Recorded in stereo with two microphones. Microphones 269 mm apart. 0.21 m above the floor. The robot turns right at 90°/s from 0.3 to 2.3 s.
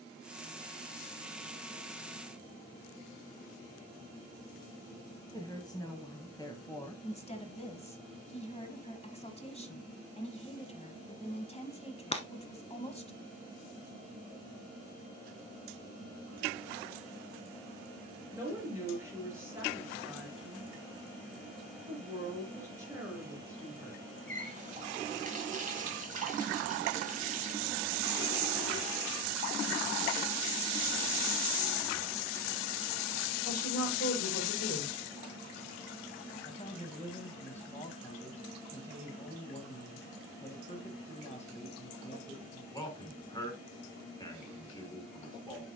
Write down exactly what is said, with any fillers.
It hurts no one, therefore. Instead of this, he heard of her exaltation, and he hated her with an intense hatred which was almost... No one knew she was satisfied. The world was charitable to her. Has she not told you what to do? I found his wizards in a small cupboard containing only one room, but a perfect curiosity and collected. Welcome, her. And he jiggled on his ball.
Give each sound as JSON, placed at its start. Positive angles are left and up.
{"t": 5.3, "sound": "a woman speaking", "side_deg": 15, "distance_m": 1.2}
{"t": 7.0, "sound": "a woman speaking", "side_deg": 25, "distance_m": 1.1}
{"t": 12.1, "sound": "breaking glass", "side_deg": 20, "distance_m": 0.9}
{"t": 18.3, "sound": "a woman speaking", "side_deg": -10, "distance_m": 4.0}
{"t": 24.3, "sound": "a running tap", "side_deg": -30, "distance_m": 1.1}
{"t": 33.4, "sound": "a woman speaking", "side_deg": 65, "distance_m": 6.0}
{"t": 36.5, "sound": "a man speaking", "side_deg": 25, "distance_m": 1.3}
{"t": 42.7, "sound": "a man speaking", "side_deg": 15, "distance_m": 2.5}